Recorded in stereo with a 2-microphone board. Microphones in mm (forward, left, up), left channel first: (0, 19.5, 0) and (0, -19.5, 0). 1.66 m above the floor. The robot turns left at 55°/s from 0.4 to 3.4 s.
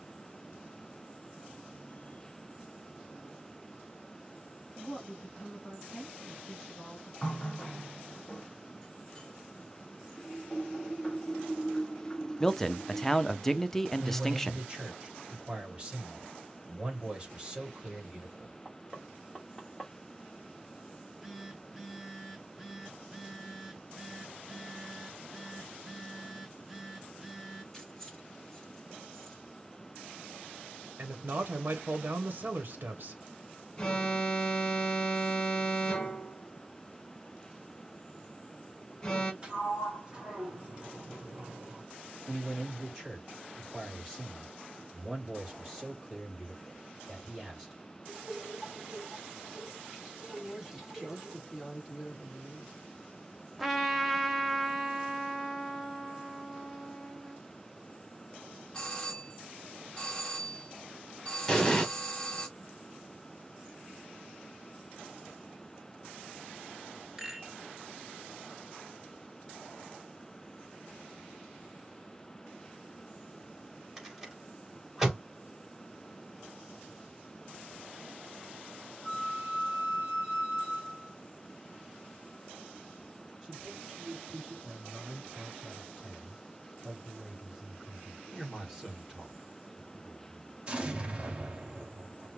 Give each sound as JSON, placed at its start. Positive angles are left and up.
{"t": 4.8, "sound": "a woman speaking", "side_deg": 10, "distance_m": 2.5}
{"t": 7.2, "sound": "a running tap", "side_deg": 15, "distance_m": 0.6}
{"t": 12.4, "sound": "a man speaking", "side_deg": 10, "distance_m": 0.5}
{"t": 14.0, "sound": "a man speaking", "side_deg": -20, "distance_m": 1.9}
{"t": 18.6, "sound": "knocking", "side_deg": -5, "distance_m": 1.4}
{"t": 20.9, "sound": "a phone buzzing", "side_deg": -5, "distance_m": 1.0}
{"t": 27.7, "sound": "keys jangling", "side_deg": 10, "distance_m": 3.5}
{"t": 31.0, "sound": "a man speaking", "side_deg": -55, "distance_m": 1.2}
{"t": 33.8, "sound": "an alarm", "side_deg": 15, "distance_m": 1.1}
{"t": 39.4, "sound": "a sliding door", "side_deg": -25, "distance_m": 1.8}
{"t": 42.3, "sound": "a man speaking", "side_deg": -5, "distance_m": 4.0}
{"t": 48.1, "sound": "dripping", "side_deg": -10, "distance_m": 1.8}
{"t": 50.4, "sound": "a woman speaking", "side_deg": -5, "distance_m": 3.0}
{"t": 53.6, "sound": "a trumpet", "side_deg": 0, "distance_m": 0.8}
{"t": 58.7, "sound": "a doorbell", "side_deg": 20, "distance_m": 1.5}
{"t": 61.5, "sound": "an explosion", "side_deg": 15, "distance_m": 1.6}
{"t": 67.2, "sound": "a rattle", "side_deg": -15, "distance_m": 1.4}
{"t": 74.0, "sound": "a rattle", "side_deg": -10, "distance_m": 3.0}
{"t": 79.0, "sound": "a flute", "side_deg": 5, "distance_m": 2.5}
{"t": 83.4, "sound": "a man speaking", "side_deg": -10, "distance_m": 4.0}
{"t": 88.3, "sound": "a man speaking", "side_deg": -5, "distance_m": 2.5}
{"t": 90.7, "sound": "an explosion", "side_deg": -30, "distance_m": 1.2}